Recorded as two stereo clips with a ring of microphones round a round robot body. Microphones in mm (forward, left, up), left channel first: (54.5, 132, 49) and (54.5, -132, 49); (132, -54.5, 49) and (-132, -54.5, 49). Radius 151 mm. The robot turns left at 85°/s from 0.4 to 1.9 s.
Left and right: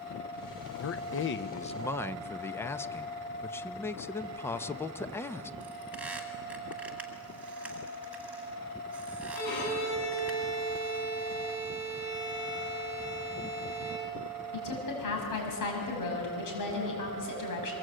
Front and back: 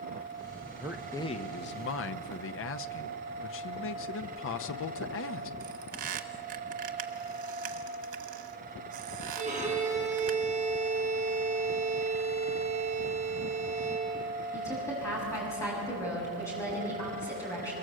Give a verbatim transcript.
Her aid is mine for the asking, but she makes it impossible to ask. He took the path by the side of the road which led in the opposite direction.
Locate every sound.
0.8 s a man speaking: 105° left, 0.9 m; by 5.5 s 10° left, 0.9 m
5.6 s a squeak: 175° right, 1.2 m
9.3 s a violin: 110° left, 5 m
14.5 s a woman speaking: 80° left, 6 m